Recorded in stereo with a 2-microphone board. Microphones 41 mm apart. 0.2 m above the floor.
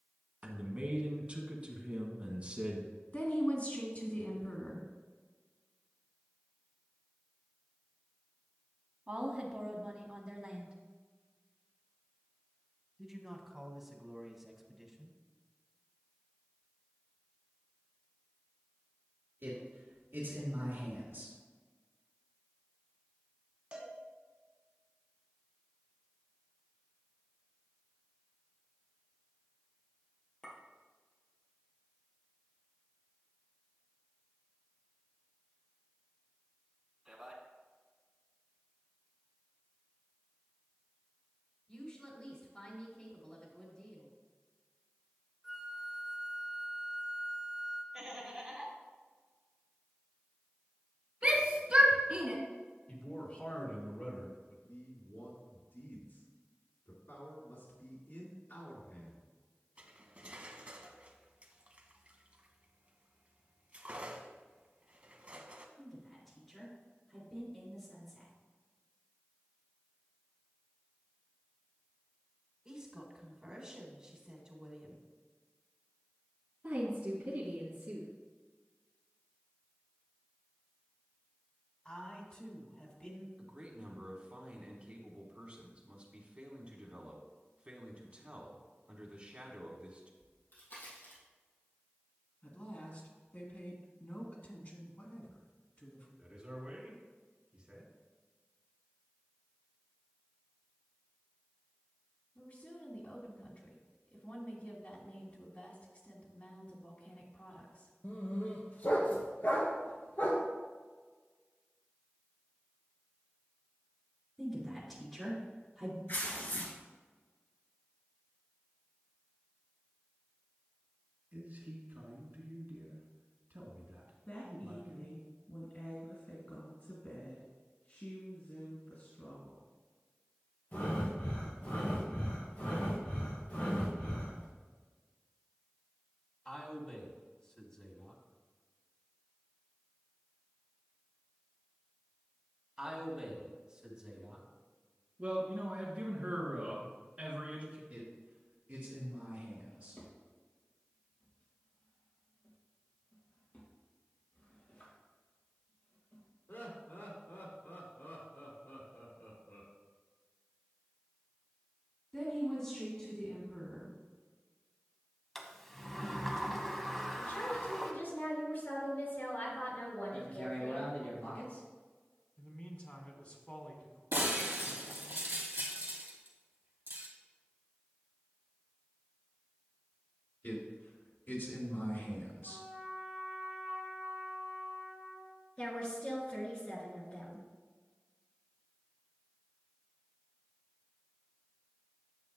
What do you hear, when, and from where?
0.4 s a man speaking: 35° right (ahead or behind), 1.3 m
3.1 s a woman speaking: 40° left (ahead or behind), 2.0 m
9.1 s a woman speaking: 25° right (ahead or behind), 1.0 m
13.0 s a man speaking: 5° right (ahead or behind), 1.0 m
19.4 s a man speaking: 60° right (ahead or behind), 2.5 m
23.7 s a cowbell: 30° right (ahead or behind), 1.1 m
30.4 s a clink: 15° left (ahead or behind), 2.5 m
37.0 s a man speaking: 15° right (ahead or behind), 1.8 m
41.7 s a woman speaking: 25° left (ahead or behind), 1.7 m
45.4 s a flute: 5° left (ahead or behind), 0.8 m
47.9 s laughter: 10° right (ahead or behind), 3.5 m
51.2 s a shout: 35° right (ahead or behind), 1.4 m
52.9 s a man speaking: 35° left (ahead or behind), 2.5 m
54.6 s a man speaking: 60° left (ahead or behind), 2.5 m
59.8 s cutlery clinking: 35° right (ahead or behind), 0.7 m
65.8 s a woman speaking: 5° left (ahead or behind), 3.5 m
72.7 s a woman speaking: 20° right (ahead or behind), 1.4 m
76.6 s a woman speaking: 35° right (ahead or behind), 1.7 m
81.8 s a man speaking: 25° left (ahead or behind), 1.6 m
83.4 s a man speaking: 35° right (ahead or behind), 1.3 m
90.2 s a crack: 60° left (ahead or behind), 3 m
92.4 s a woman speaking: 45° left (ahead or behind), 1.9 m
96.2 s a man speaking: 25° right (ahead or behind), 2.5 m
102.3 s a woman speaking: 40° left (ahead or behind), 2.0 m
108.0 s a dog barking: 55° left (ahead or behind), 1.6 m
114.4 s a woman speaking: centre (ahead or behind), 3 m
116.1 s tearing paper: 55° left (ahead or behind), 2.5 m
121.3 s a man speaking: 50° right (ahead or behind), 2 m
124.3 s a woman speaking: 45° left (ahead or behind), 2 m
130.7 s breathing: 50° left (ahead or behind), 3 m
136.4 s a man speaking: 20° left (ahead or behind), 1.4 m
142.8 s a man speaking: 20° right (ahead or behind), 1.7 m
145.2 s a man speaking: 35° right (ahead or behind), 2 m
147.9 s a man speaking: 35° right (ahead or behind), 2 m
149.7 s a drawer: 45° left (ahead or behind), 3.5 m
156.5 s laughter: 65° left (ahead or behind), 3 m
162.1 s a woman speaking: 15° left (ahead or behind), 1.9 m
165.3 s a sliding door: 5° left (ahead or behind), 0.9 m
167.2 s a woman speaking: 55° left (ahead or behind), 3 m
170.1 s a man speaking: 45° left (ahead or behind), 3.5 m
172.4 s a man speaking: 35° left (ahead or behind), 1.4 m
174.1 s breaking glass: 65° right (ahead or behind), 1.6 m
180.4 s a man speaking: 60° left (ahead or behind), 2.5 m
182.4 s a trumpet: 5° right (ahead or behind), 3.5 m
185.6 s a woman speaking: 30° left (ahead or behind), 2.5 m